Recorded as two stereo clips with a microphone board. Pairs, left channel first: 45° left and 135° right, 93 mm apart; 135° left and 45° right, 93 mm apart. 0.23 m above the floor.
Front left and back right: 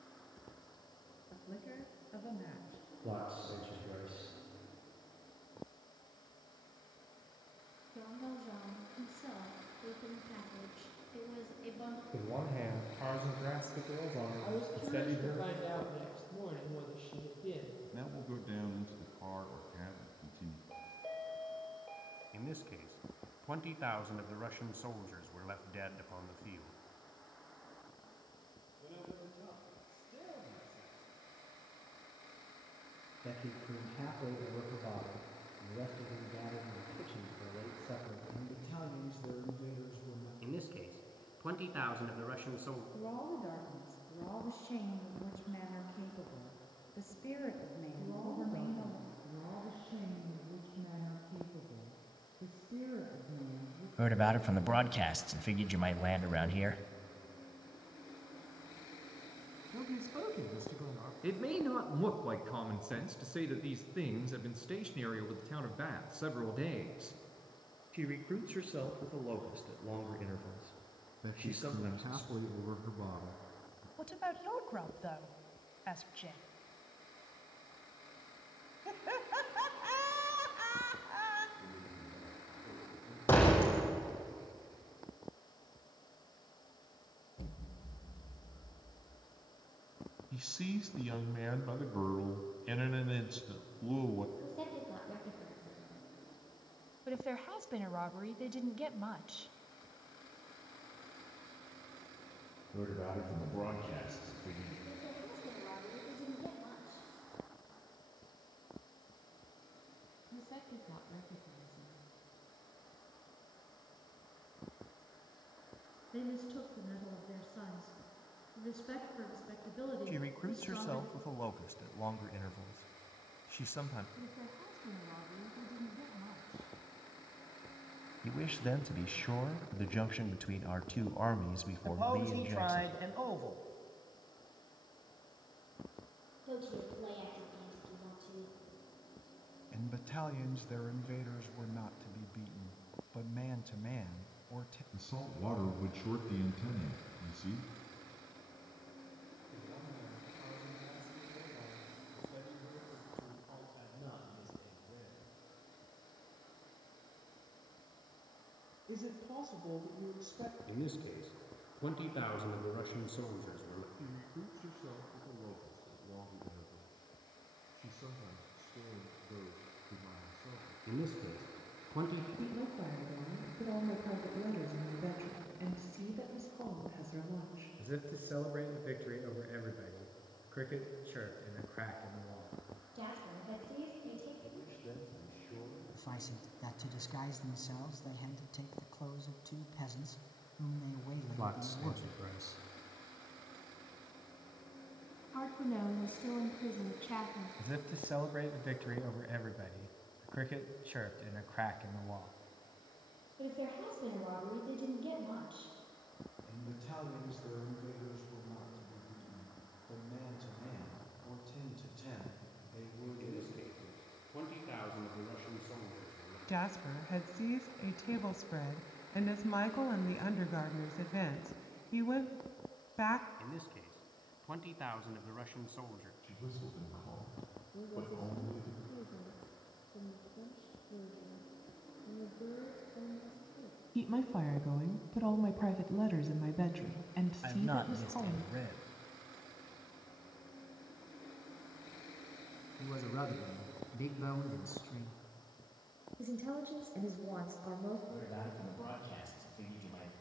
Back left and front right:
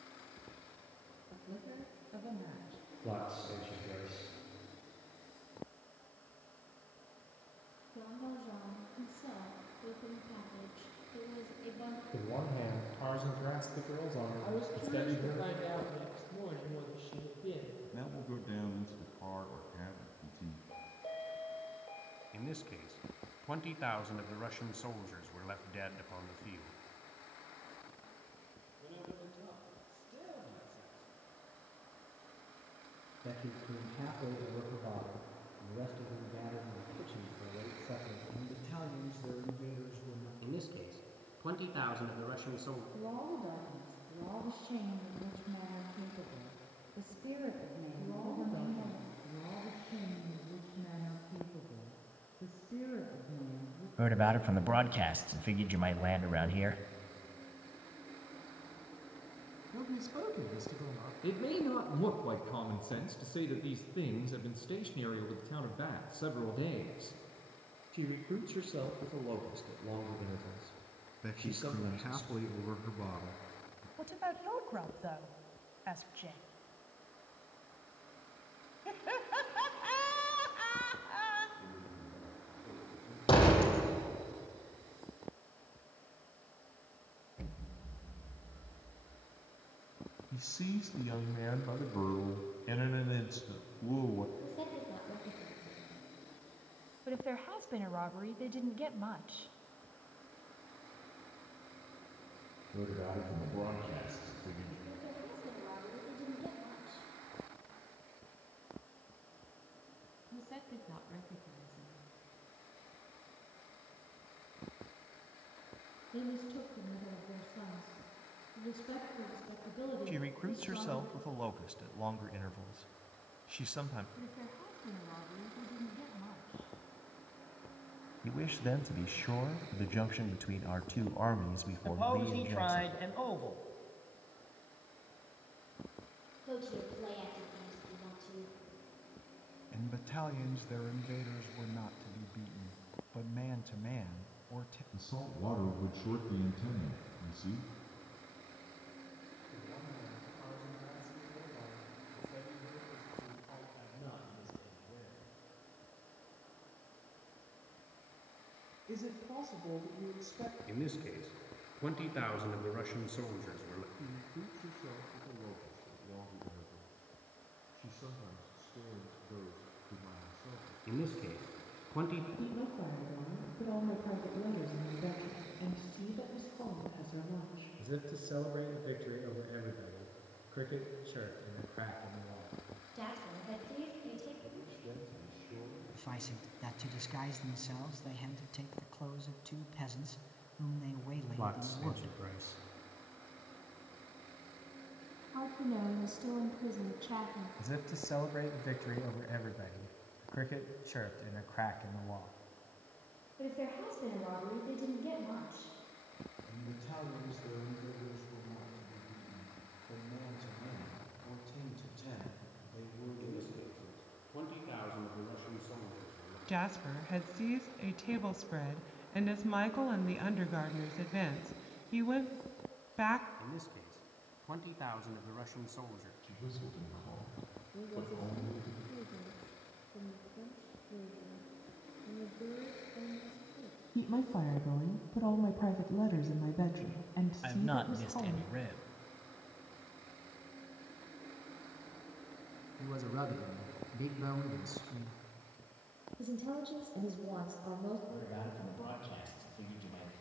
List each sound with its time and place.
1.3 s a woman speaking: 15° right, 3.5 m
3.0 s a man speaking: 125° right, 4.5 m
8.0 s a woman speaking: 135° left, 5.5 m
12.1 s a man speaking: 155° left, 4 m
14.4 s a woman speaking: 125° left, 5.5 m
17.9 s a man speaking: 175° left, 1.9 m
20.7 s a chime: 135° left, 5.5 m
22.3 s a man speaking: 155° right, 1.2 m
28.8 s a man speaking: 65° right, 7.5 m
33.2 s a man speaking: 50° right, 7 m
38.3 s a man speaking: 70° left, 3 m
40.4 s a man speaking: 65° right, 3 m
42.9 s a woman speaking: 10° right, 4.5 m
48.0 s a woman speaking: 165° right, 3.5 m
54.0 s a man speaking: 45° right, 1.0 m
59.7 s a man speaking: 75° right, 2.5 m
61.2 s a man speaking: 145° left, 2.5 m
67.9 s a man speaking: 60° right, 3 m
71.2 s a man speaking: 140° right, 1.8 m
74.0 s a woman speaking: 15° right, 1.3 m
78.8 s laughter: 160° right, 1.3 m
81.6 s a man speaking: 165° right, 9 m
83.3 s a door slam: 110° left, 6.5 m
87.4 s an explosion: 35° left, 1.1 m
90.3 s a man speaking: 150° left, 1.4 m
94.4 s a woman speaking: 125° left, 8 m
97.1 s a woman speaking: 65° right, 0.9 m
102.7 s a man speaking: 35° right, 5 m
104.8 s a woman speaking: 15° right, 7.5 m
110.3 s a woman speaking: 50° left, 2.0 m
116.1 s a woman speaking: 130° left, 3.5 m
120.1 s a man speaking: 25° left, 1.0 m
124.2 s a woman speaking: 155° right, 1.6 m
128.2 s a man speaking: 105° left, 1.1 m
131.8 s a man speaking: 165° right, 1.5 m
136.5 s a woman speaking: 140° right, 8 m
139.7 s a man speaking: 95° left, 1.0 m
144.9 s a man speaking: 130° left, 2 m
149.5 s a man speaking: 155° right, 7 m
153.8 s a man speaking: straight behind, 6.5 m
158.9 s a woman speaking: 95° right, 4.5 m
160.7 s a man speaking: 55° left, 3.5 m
163.9 s a man speaking: 90° right, 2.5 m
170.9 s a man speaking: 150° right, 1.9 m
172.4 s a woman speaking: 170° left, 5 m
177.8 s a man speaking: 65° right, 4 m
182.9 s a woman speaking: 135° right, 9 m
184.4 s a man speaking: 15° right, 7.5 m
185.9 s a man speaking: 55° left, 1.7 m
191.4 s a man speaking: 95° right, 1.9 m
195.3 s a woman speaking: 25° right, 1.7 m
197.6 s a man speaking: 165° left, 1.5 m
203.4 s a woman speaking: 160° right, 6 m
206.4 s a man speaking: 130° left, 8.5 m
213.2 s a man speaking: 115° left, 6 m
216.5 s a woman speaking: 35° left, 1.1 m
223.4 s a man speaking: 70° right, 1.3 m
226.2 s a man speaking: 110° left, 7.5 m
227.7 s a woman speaking: 75° left, 4.5 m
233.9 s a woman speaking: 130° left, 1.3 m
237.4 s a man speaking: 120° right, 1.3 m
242.8 s a man speaking: 5° right, 2.5 m
246.2 s a woman speaking: 70° right, 3.5 m
248.1 s a man speaking: 105° left, 7.5 m